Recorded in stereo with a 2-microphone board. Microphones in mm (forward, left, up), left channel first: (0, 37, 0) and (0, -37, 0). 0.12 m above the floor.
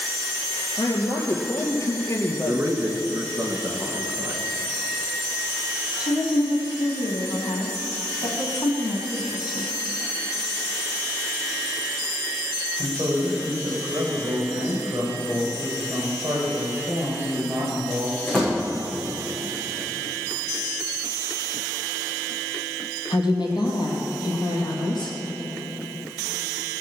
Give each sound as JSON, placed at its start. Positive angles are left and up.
{"t": 0.8, "sound": "a man speaking", "side_deg": 40, "distance_m": 2.5}
{"t": 2.5, "sound": "a man speaking", "side_deg": -30, "distance_m": 1.5}
{"t": 6.0, "sound": "a woman speaking", "side_deg": 65, "distance_m": 4.0}
{"t": 12.8, "sound": "a man speaking", "side_deg": -40, "distance_m": 5.5}
{"t": 18.3, "sound": "a door slam", "side_deg": 5, "distance_m": 6.0}
{"t": 23.1, "sound": "a woman speaking", "side_deg": 70, "distance_m": 3.5}